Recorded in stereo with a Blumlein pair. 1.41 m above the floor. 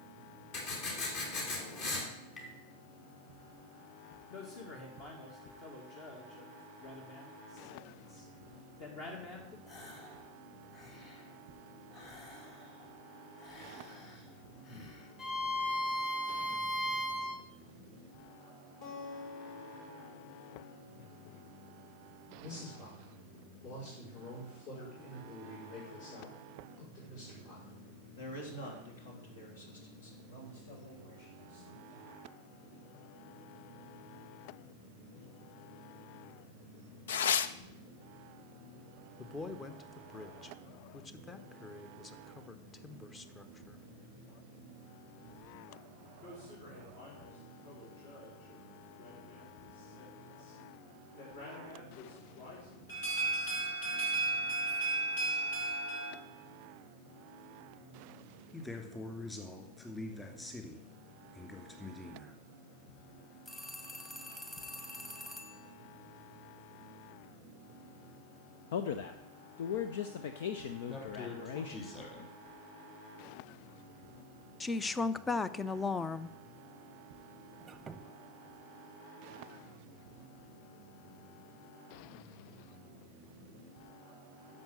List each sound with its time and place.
0.5 s writing: 45° left, 3.5 m
2.4 s tapping: 25° left, 3.5 m
4.3 s a man speaking: 40° left, 1.9 m
9.7 s a gasp: 40° left, 5.5 m
15.2 s a violin: 25° left, 2 m
18.8 s a guitar: 50° left, 5 m
22.4 s a man speaking: 50° left, 5 m
28.2 s a man speaking: 65° left, 3.5 m
30.3 s a man speaking: 65° left, 6.5 m
37.1 s tearing paper: 60° left, 0.6 m
39.2 s a man speaking: 20° left, 1.2 m
46.2 s a man speaking: 55° left, 4 m
52.9 s an alarm: 60° left, 5 m
58.5 s a man speaking: 15° left, 2.5 m
63.5 s a phone ringing: 15° left, 1.8 m
68.7 s a man speaking: 55° left, 0.7 m
70.9 s a man speaking: 25° left, 5.5 m
74.6 s a woman speaking: 15° left, 0.6 m
77.6 s a squeak: 15° right, 0.9 m